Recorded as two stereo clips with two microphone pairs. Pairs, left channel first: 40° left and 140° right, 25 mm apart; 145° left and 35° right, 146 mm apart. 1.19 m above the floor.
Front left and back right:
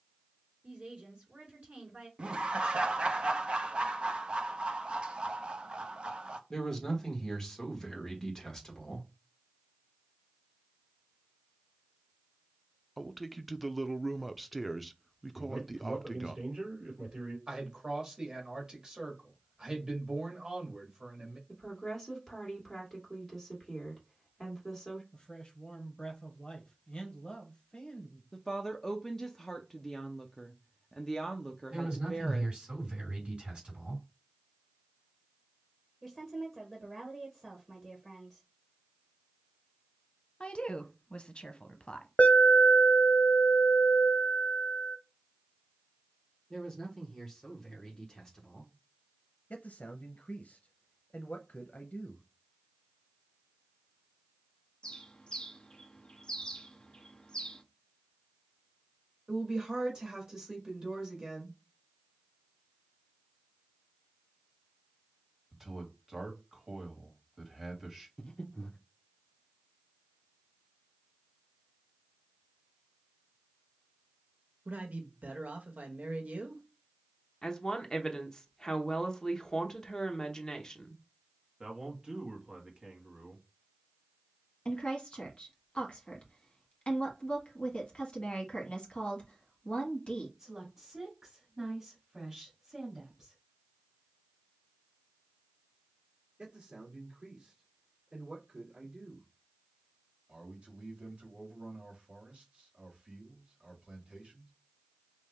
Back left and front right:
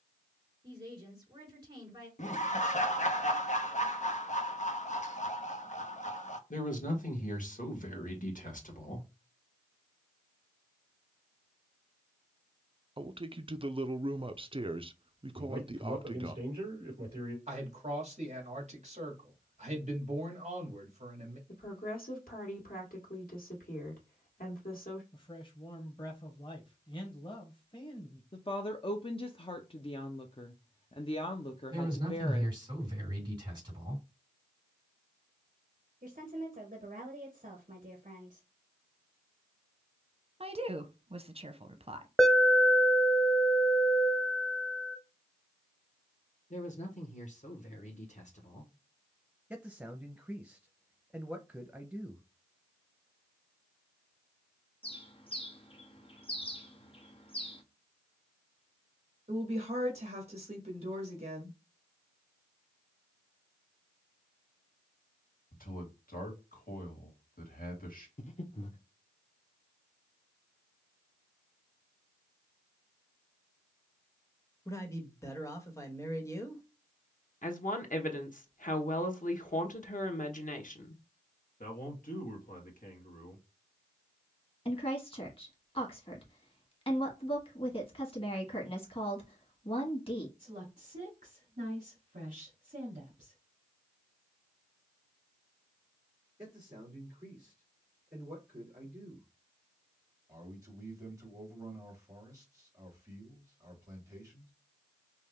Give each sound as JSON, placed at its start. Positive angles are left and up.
{"t": 0.6, "sound": "a woman speaking", "azimuth_deg": -95, "distance_m": 3.0}
{"t": 2.2, "sound": "laughter", "azimuth_deg": 175, "distance_m": 0.8}
{"t": 6.5, "sound": "a man speaking", "azimuth_deg": 115, "distance_m": 1.4}
{"t": 13.0, "sound": "a man speaking", "azimuth_deg": -50, "distance_m": 0.5}
{"t": 15.3, "sound": "a man speaking", "azimuth_deg": -90, "distance_m": 3.0}
{"t": 17.5, "sound": "a man speaking", "azimuth_deg": -75, "distance_m": 2.0}
{"t": 21.5, "sound": "a woman speaking", "azimuth_deg": 130, "distance_m": 1.8}
{"t": 25.1, "sound": "a man speaking", "azimuth_deg": 90, "distance_m": 1.2}
{"t": 28.3, "sound": "a woman speaking", "azimuth_deg": 125, "distance_m": 0.6}
{"t": 31.7, "sound": "a man speaking", "azimuth_deg": -95, "distance_m": 3.5}
{"t": 36.0, "sound": "a woman speaking", "azimuth_deg": -65, "distance_m": 1.2}
{"t": 40.4, "sound": "a woman speaking", "azimuth_deg": 5, "distance_m": 0.7}
{"t": 42.2, "sound": "an alarm", "azimuth_deg": 55, "distance_m": 0.7}
{"t": 46.5, "sound": "a man speaking", "azimuth_deg": 115, "distance_m": 1.1}
{"t": 49.5, "sound": "a man speaking", "azimuth_deg": 45, "distance_m": 0.6}
{"t": 54.8, "sound": "a bird", "azimuth_deg": 100, "distance_m": 0.8}
{"t": 59.3, "sound": "a woman speaking", "azimuth_deg": -80, "distance_m": 2.0}
{"t": 65.5, "sound": "a man speaking", "azimuth_deg": 150, "distance_m": 1.8}
{"t": 68.2, "sound": "breathing", "azimuth_deg": 105, "distance_m": 0.8}
{"t": 74.7, "sound": "a man speaking", "azimuth_deg": -145, "distance_m": 1.2}
{"t": 77.4, "sound": "a woman speaking", "azimuth_deg": 115, "distance_m": 1.0}
{"t": 81.6, "sound": "a man speaking", "azimuth_deg": 165, "distance_m": 1.5}
{"t": 84.7, "sound": "a woman speaking", "azimuth_deg": 90, "distance_m": 1.5}
{"t": 90.4, "sound": "a woman speaking", "azimuth_deg": -70, "distance_m": 2.0}
{"t": 96.4, "sound": "a man speaking", "azimuth_deg": -90, "distance_m": 2.5}
{"t": 100.3, "sound": "a man speaking", "azimuth_deg": -105, "distance_m": 2.0}